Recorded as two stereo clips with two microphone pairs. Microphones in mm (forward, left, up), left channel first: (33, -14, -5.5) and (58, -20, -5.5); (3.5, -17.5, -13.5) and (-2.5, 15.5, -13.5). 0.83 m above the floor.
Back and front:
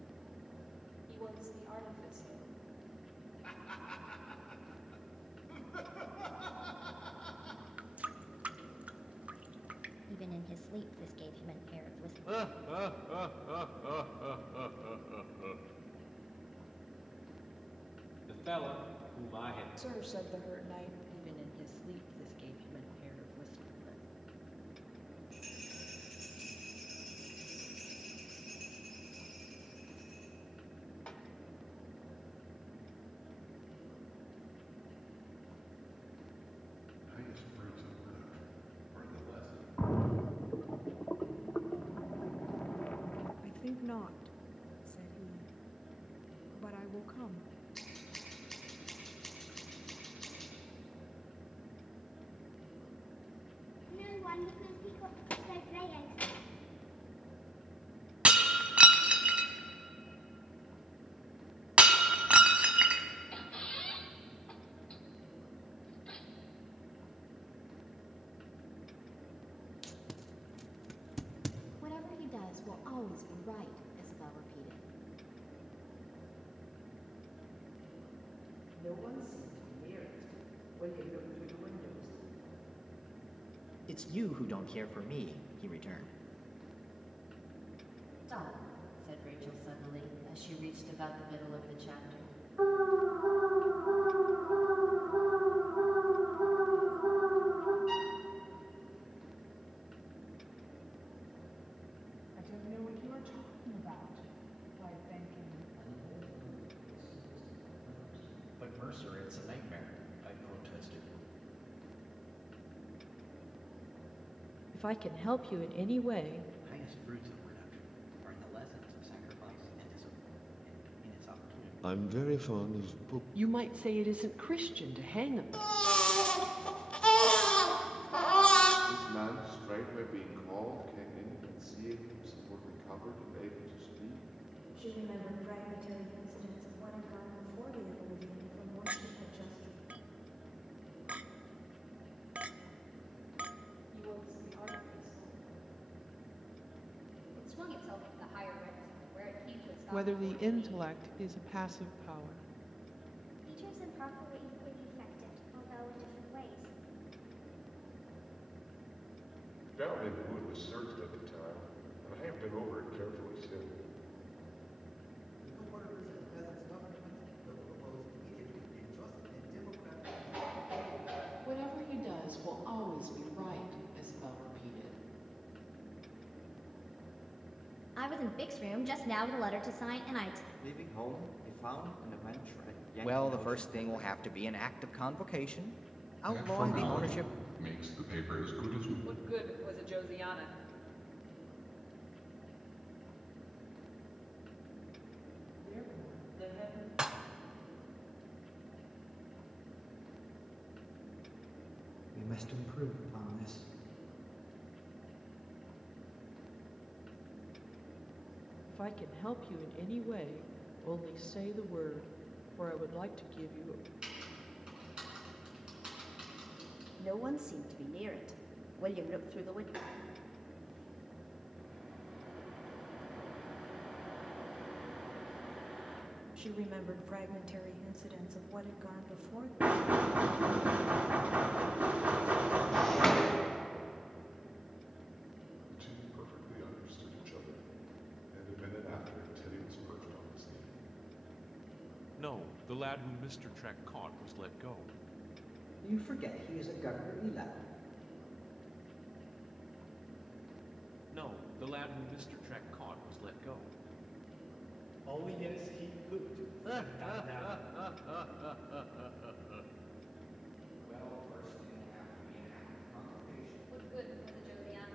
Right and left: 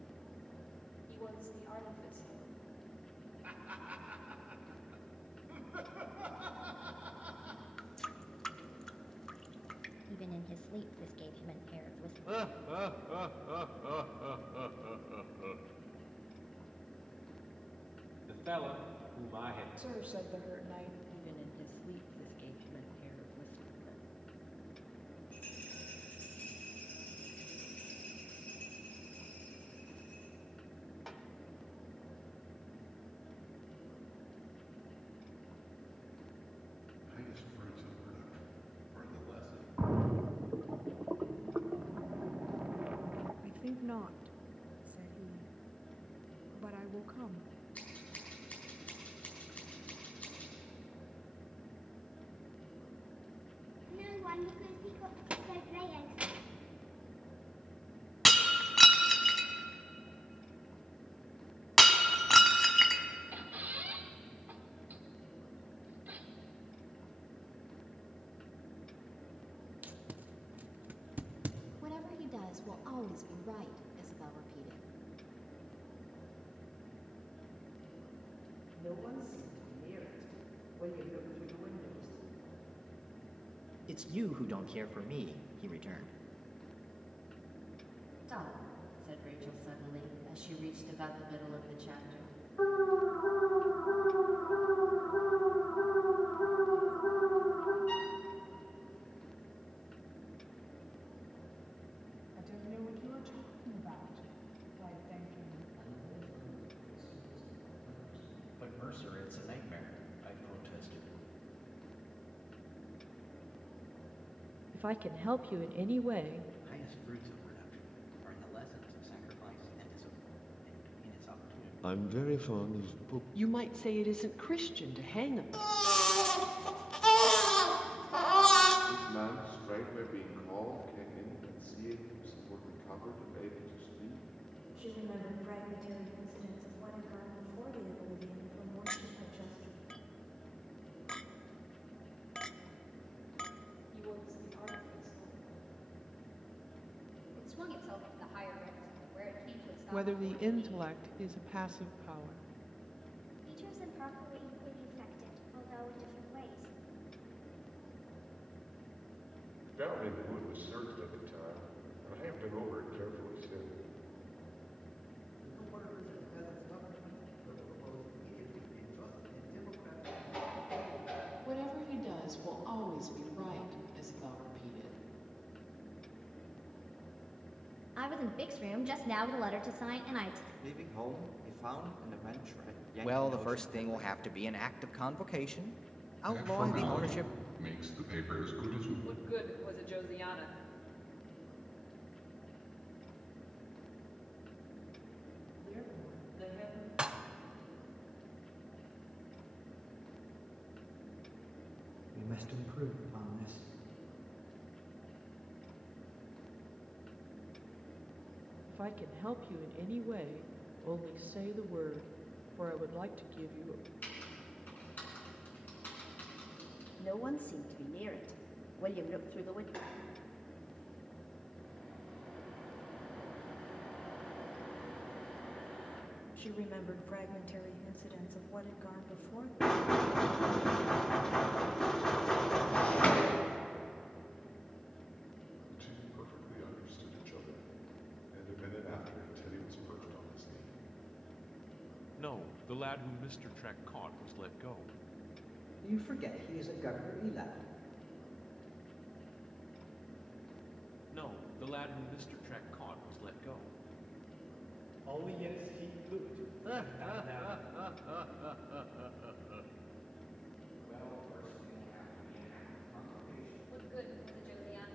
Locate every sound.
1.1 s a woman speaking: 65° right, 3 m
3.4 s laughter: 120° left, 1.5 m
7.8 s a running tap: 10° right, 0.5 m
10.1 s a woman speaking: 115° right, 0.6 m
12.3 s laughter: 45° left, 0.8 m
18.3 s a man speaking: 85° left, 2.5 m
19.8 s a woman speaking: 65° left, 1.8 m
21.1 s a woman speaking: 75° right, 1.1 m
25.3 s a rattle: 90° right, 6 m
31.1 s a snare drum: 175° right, 1.3 m
37.0 s a man speaking: straight ahead, 5 m
39.8 s a splash: 145° left, 0.5 m
43.4 s a woman speaking: 125° left, 0.5 m
47.8 s scissors: 110° right, 4.5 m
53.9 s a child speaking: 150° left, 0.7 m
58.2 s breaking glass: 5° left, 1.0 m
63.3 s a squeak: 115° left, 1.3 m
69.8 s tape being pulled: 75° left, 0.6 m
71.8 s a woman speaking: 160° left, 0.8 m
78.8 s a woman speaking: 15° left, 3 m
83.9 s a man speaking: 135° left, 0.8 m
88.3 s a woman speaking: 35° left, 4 m
92.6 s an alarm: 50° right, 2 m
97.9 s a violin: 85° right, 5 m
102.4 s a woman speaking: 20° left, 4.5 m
105.8 s a man speaking: 20° left, 7 m
108.6 s a man speaking: 65° right, 4 m
114.7 s a woman speaking: 105° left, 0.7 m
116.6 s a man speaking: 45° right, 1.7 m
121.8 s a man speaking: 110° right, 0.5 m
123.3 s a woman speaking: 20° right, 0.7 m
125.5 s a baby crying: 145° right, 1.4 m
128.9 s a man speaking: 75° right, 1.6 m
134.8 s a woman speaking: 10° left, 3 m
138.9 s a clink: 15° right, 0.5 m
143.9 s a woman speaking: 10° right, 1.8 m
147.4 s a woman speaking: 25° left, 1.7 m
149.9 s a woman speaking: 45° left, 0.5 m
153.5 s a woman speaking: 25° left, 2.5 m
159.7 s a man speaking: 90° left, 3.5 m
165.4 s a man speaking: 100° right, 6.5 m
170.0 s a whoosh: 30° right, 7 m
171.4 s a woman speaking: 5° left, 4.5 m
178.0 s a woman speaking: 90° left, 0.8 m
180.6 s a man speaking: 170° left, 1.0 m
183.0 s a man speaking: 145° right, 0.5 m
186.3 s a man speaking: 30° left, 4 m
189.0 s a woman speaking: 60° right, 1.7 m
195.6 s a woman speaking: 20° right, 7 m
197.0 s dishes clattering: 40° left, 0.7 m
202.1 s a man speaking: 100° left, 3 m
208.7 s a woman speaking: 115° left, 0.8 m
214.0 s typing on a keyboard: 70° right, 4 m
217.0 s a woman speaking: 65° right, 1.0 m
219.7 s boiling: 40° right, 7 m
226.4 s a woman speaking: 60° right, 1.2 m
229.6 s knocking: 10° right, 1.2 m
232.7 s breaking glass: 120° right, 3 m
235.7 s a man speaking: 50° right, 3 m
242.2 s a man speaking: 95° right, 0.5 m
245.8 s a man speaking: 145° right, 1.4 m
251.1 s a man speaking: 45° right, 1.1 m
255.1 s a man speaking: 55° left, 3 m
256.6 s laughter: 65° left, 0.7 m
260.9 s a man speaking: 95° right, 4.5 m
263.7 s a woman speaking: 65° right, 4.5 m